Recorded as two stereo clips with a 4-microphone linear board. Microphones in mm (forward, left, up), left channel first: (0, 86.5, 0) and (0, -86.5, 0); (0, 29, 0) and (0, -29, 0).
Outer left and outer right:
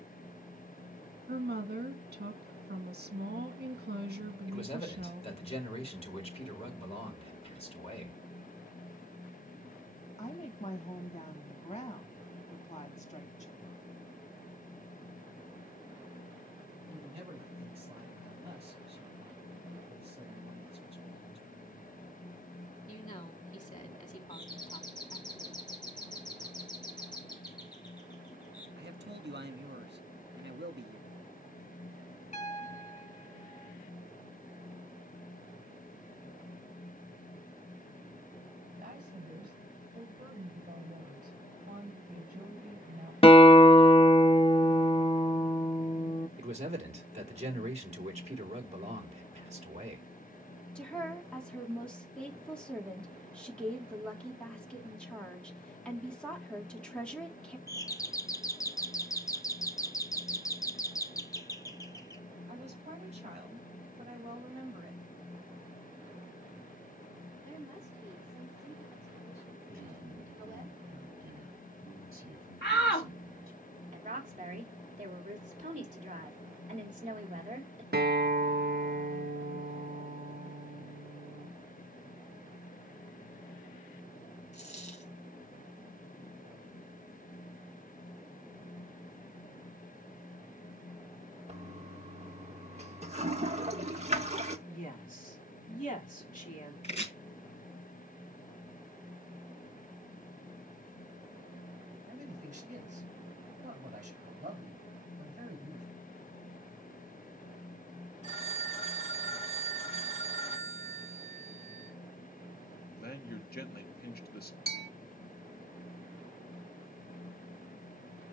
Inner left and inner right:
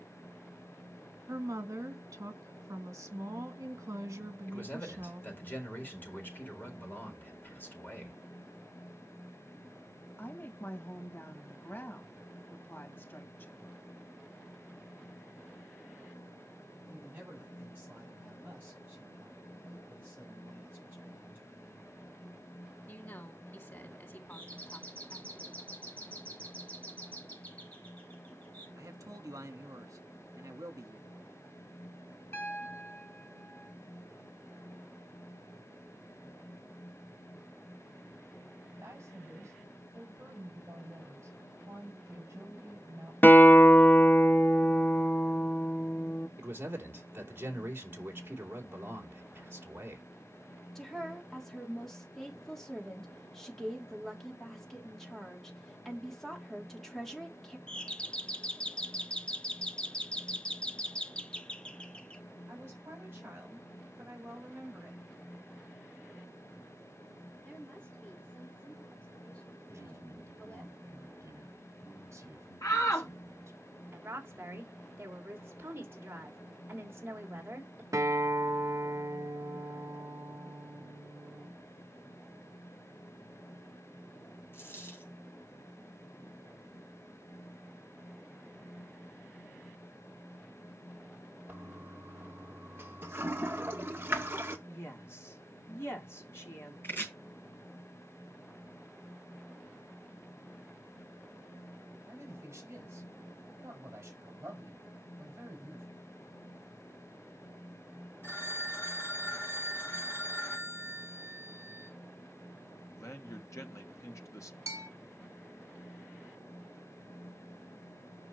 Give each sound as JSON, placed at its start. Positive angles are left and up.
{"t": 1.3, "sound": "a woman speaking", "side_deg": -65, "distance_m": 2.0}
{"t": 4.5, "sound": "a man speaking", "side_deg": 35, "distance_m": 4.5}
{"t": 10.2, "sound": "a woman speaking", "side_deg": 40, "distance_m": 1.9}
{"t": 16.9, "sound": "a man speaking", "side_deg": -35, "distance_m": 7.0}
{"t": 22.9, "sound": "a woman speaking", "side_deg": 45, "distance_m": 2.5}
{"t": 24.3, "sound": "a doorbell", "side_deg": 25, "distance_m": 4.5}
{"t": 28.8, "sound": "a man speaking", "side_deg": -80, "distance_m": 1.4}
{"t": 32.3, "sound": "a piano", "side_deg": 45, "distance_m": 1.1}
{"t": 38.7, "sound": "a woman speaking", "side_deg": -50, "distance_m": 7.0}
{"t": 43.2, "sound": "a guitar", "side_deg": 35, "distance_m": 0.5}
{"t": 46.4, "sound": "a man speaking", "side_deg": -40, "distance_m": 3.0}
{"t": 50.8, "sound": "a woman speaking", "side_deg": 5, "distance_m": 3.0}
{"t": 57.7, "sound": "a doorbell", "side_deg": 20, "distance_m": 0.7}
{"t": 62.5, "sound": "a woman speaking", "side_deg": -40, "distance_m": 7.0}
{"t": 67.4, "sound": "a woman speaking", "side_deg": 15, "distance_m": 4.0}
{"t": 69.7, "sound": "a man speaking", "side_deg": -50, "distance_m": 5.5}
{"t": 72.6, "sound": "a shout", "side_deg": 90, "distance_m": 1.9}
{"t": 73.9, "sound": "a woman speaking", "side_deg": -45, "distance_m": 3.0}
{"t": 77.9, "sound": "a guitar", "side_deg": -65, "distance_m": 0.9}
{"t": 84.5, "sound": "a dropped coin", "side_deg": 45, "distance_m": 3.5}
{"t": 91.5, "sound": "a toilet flushing", "side_deg": -40, "distance_m": 1.5}
{"t": 94.7, "sound": "a woman speaking", "side_deg": 50, "distance_m": 3.0}
{"t": 96.8, "sound": "chopping", "side_deg": 40, "distance_m": 4.0}
{"t": 102.1, "sound": "a man speaking", "side_deg": -45, "distance_m": 6.0}
{"t": 108.2, "sound": "a phone ringing", "side_deg": 40, "distance_m": 4.5}
{"t": 113.0, "sound": "a man speaking", "side_deg": 65, "distance_m": 1.2}
{"t": 114.7, "sound": "a bell", "side_deg": -60, "distance_m": 2.0}